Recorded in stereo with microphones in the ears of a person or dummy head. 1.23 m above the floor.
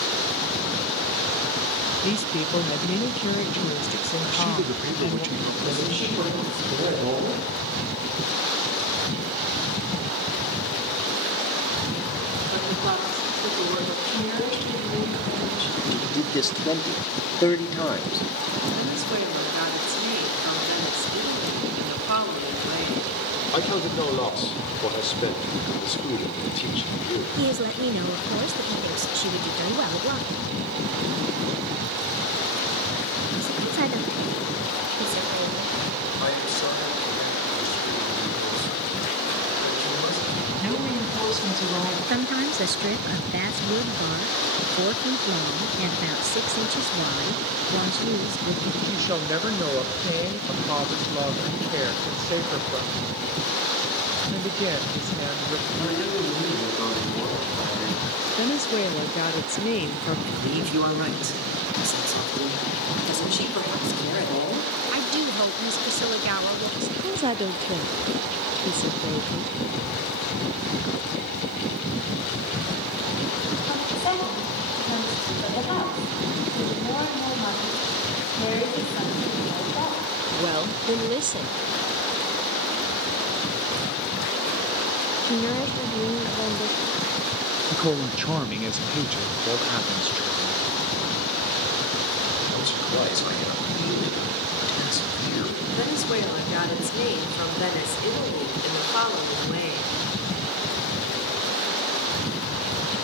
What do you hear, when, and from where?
2.0 s a woman speaking: 35° left (ahead or behind), 1.0 m
4.3 s a man speaking: 60° right (ahead or behind), 1.6 m
5.6 s a woman speaking: 35° right (ahead or behind), 4.5 m
12.5 s a woman speaking: 45° right (ahead or behind), 3 m
14.1 s a woman speaking: 75° left (ahead or behind), 6.5 m
15.9 s a man speaking: 20° left (ahead or behind), 1.9 m
18.8 s a woman speaking: 85° right, 3.5 m
23.5 s a man speaking: 30° left (ahead or behind), 3.5 m
27.4 s a woman speaking: 55° right (ahead or behind), 0.8 m
33.4 s a woman speaking: 50° right (ahead or behind), 2.0 m
36.2 s a man speaking: 80° left, 7 m
40.6 s a woman speaking: 5° right (ahead or behind), 9 m
42.1 s a woman speaking: 45° right (ahead or behind), 0.7 m
48.8 s a woman speaking: 20° right (ahead or behind), 1.2 m
55.7 s a man speaking: 10° left (ahead or behind), 7.5 m
58.4 s a woman speaking: 30° left (ahead or behind), 0.6 m
60.3 s a man speaking: 80° right, 3.5 m
63.1 s a woman speaking: 80° left, 3.5 m
64.9 s a woman speaking: 70° right (ahead or behind), 0.6 m
66.8 s a woman speaking: 25° right (ahead or behind), 0.5 m
73.7 s a woman speaking: 30° left (ahead or behind), 7 m
80.3 s a woman speaking: 25° right (ahead or behind), 0.7 m
85.2 s a woman speaking: 15° left (ahead or behind), 1.4 m
87.7 s a man speaking: 10° right (ahead or behind), 0.7 m
92.5 s a man speaking: 65° left (ahead or behind), 7 m
95.8 s a woman speaking: 80° left, 3.5 m